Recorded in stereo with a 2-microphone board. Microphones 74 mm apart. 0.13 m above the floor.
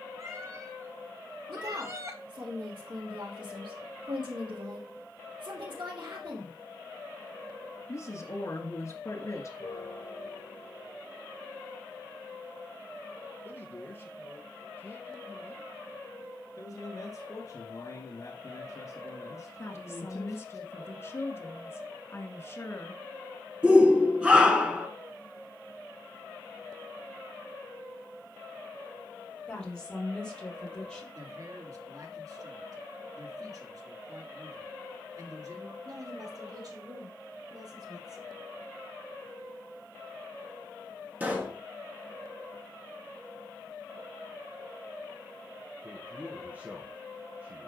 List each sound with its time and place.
0.2 s a cat meowing: 45° right (ahead or behind), 2 m; by 2.2 s 40° right (ahead or behind), 0.8 m
1.5 s a woman speaking: 70° right (ahead or behind), 4.5 m
7.9 s a woman speaking: 40° left (ahead or behind), 1.8 m
9.6 s a piano: 50° left (ahead or behind), 1.0 m
13.4 s a man speaking: 25° left (ahead or behind), 2.5 m
16.6 s a man speaking: 45° left (ahead or behind), 1.9 m
19.6 s a woman speaking: 35° left (ahead or behind), 1.5 m
23.6 s a shout: 15° right (ahead or behind), 1.4 m
29.5 s a woman speaking: 10° left (ahead or behind), 4 m
31.1 s a man speaking: 50° right (ahead or behind), 2 m
35.8 s a woman speaking: 55° right (ahead or behind), 4.5 m
41.2 s a pop: 20° right (ahead or behind), 1.8 m
45.8 s a man speaking: 20° right (ahead or behind), 1.7 m